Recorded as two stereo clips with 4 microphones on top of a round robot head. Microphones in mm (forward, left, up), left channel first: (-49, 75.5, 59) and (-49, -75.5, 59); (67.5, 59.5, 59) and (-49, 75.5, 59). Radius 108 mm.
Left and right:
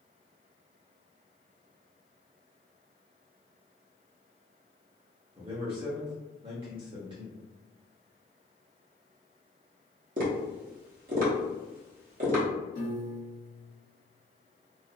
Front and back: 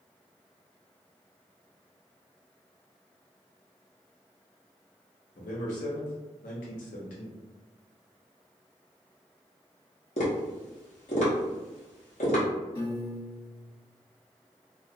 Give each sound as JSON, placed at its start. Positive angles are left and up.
{"t": 5.3, "sound": "a man speaking", "azimuth_deg": -25, "distance_m": 0.7}
{"t": 10.2, "sound": "tapping", "azimuth_deg": -45, "distance_m": 0.7}
{"t": 12.8, "sound": "a piano", "azimuth_deg": 35, "distance_m": 1.5}